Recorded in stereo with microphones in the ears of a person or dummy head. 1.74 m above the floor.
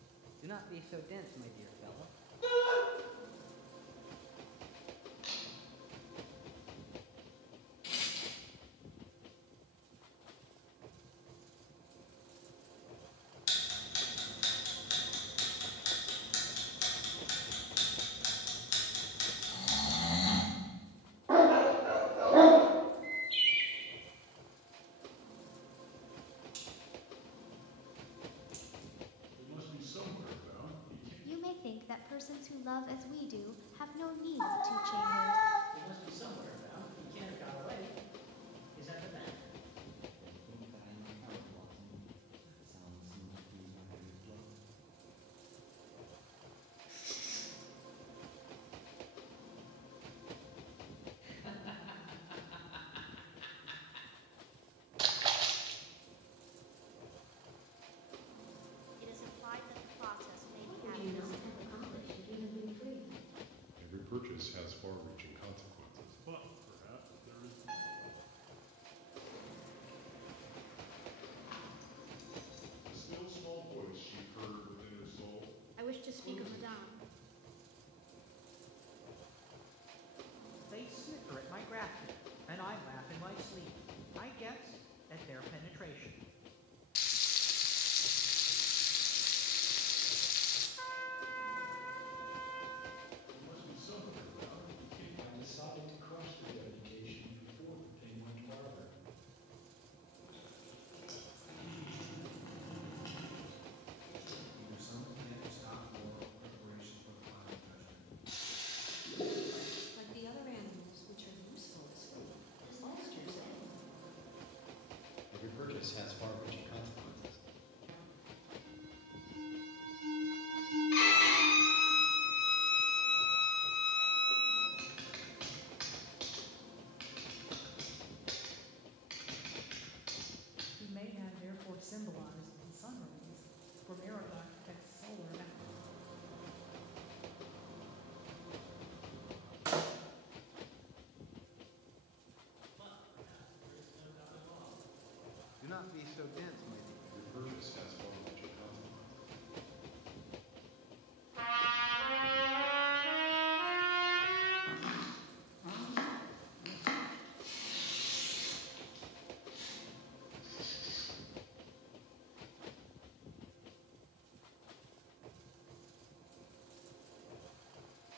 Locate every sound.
0.4 s a man speaking: 30° right (ahead or behind), 0.5 m
2.4 s a shout: 30° left (ahead or behind), 3.5 m
5.2 s a camera shutter: 35° left (ahead or behind), 1.5 m
7.8 s a rattle: 25° left (ahead or behind), 0.6 m
13.5 s ticking: 80° left, 2.0 m
19.5 s snoring: 30° left (ahead or behind), 1.1 m
21.3 s a dog barking: 10° right (ahead or behind), 1.7 m
23.0 s a bird: centre (ahead or behind), 1.7 m
26.5 s a crack: 70° right (ahead or behind), 1.8 m
29.4 s a man speaking: 75° right (ahead or behind), 1.8 m
31.2 s a woman speaking: 75° left (ahead or behind), 0.5 m
34.4 s a scream: 15° left (ahead or behind), 0.9 m
35.7 s a man speaking: 5° left (ahead or behind), 2.5 m
40.1 s a man speaking: 30° right (ahead or behind), 1.2 m
46.9 s a squeak: 40° left (ahead or behind), 1.9 m
51.2 s laughter: 40° left (ahead or behind), 2.5 m
55.0 s a splash: 30° right (ahead or behind), 0.7 m
59.0 s a woman speaking: 40° right (ahead or behind), 0.7 m
60.6 s a woman speaking: 20° left (ahead or behind), 5 m
63.8 s a man speaking: 50° right (ahead or behind), 0.9 m
66.2 s a man speaking: 50° right (ahead or behind), 0.7 m
67.7 s a guitar: 5° right (ahead or behind), 1.8 m
69.2 s a zipper: 55° left (ahead or behind), 1.3 m
72.9 s a man speaking: 45° left (ahead or behind), 1.2 m
75.8 s a woman speaking: 45° right (ahead or behind), 0.6 m
80.7 s a man speaking: 10° left (ahead or behind), 0.6 m
87.0 s frying: 55° left (ahead or behind), 0.8 m
90.8 s a trumpet: 10° left (ahead or behind), 1.0 m
93.3 s a man speaking: 50° left (ahead or behind), 1.9 m
95.2 s a man speaking: 50° left (ahead or behind), 4.5 m
100.2 s dripping: 15° left (ahead or behind), 1.1 m
104.5 s a man speaking: 30° right (ahead or behind), 2 m
108.3 s a toilet flushing: 25° left (ahead or behind), 1.4 m
110.0 s a woman speaking: 45° left (ahead or behind), 0.9 m
112.5 s a woman speaking: 75° left (ahead or behind), 4 m
115.3 s a man speaking: 30° left (ahead or behind), 1.8 m
117.9 s an alarm: 45° right (ahead or behind), 1.2 m
120.9 s a violin: 65° left (ahead or behind), 1.3 m
124.8 s typing on a keyboard: 10° right (ahead or behind), 1.8 m
130.8 s a woman speaking: 10° left (ahead or behind), 1.1 m
135.6 s a microwave: 35° right (ahead or behind), 0.7 m
139.7 s a door slam: 20° right (ahead or behind), 0.5 m
142.8 s a man speaking: 60° right (ahead or behind), 3.5 m
145.6 s a man speaking: 60° left (ahead or behind), 0.6 m
147.0 s a man speaking: 35° right (ahead or behind), 2.5 m
151.4 s a trumpet: 25° right (ahead or behind), 1.8 m
154.7 s chopping: 45° left (ahead or behind), 1.2 m
157.1 s tearing paper: 60° left (ahead or behind), 3 m
160.4 s a squeak: 25° left (ahead or behind), 4 m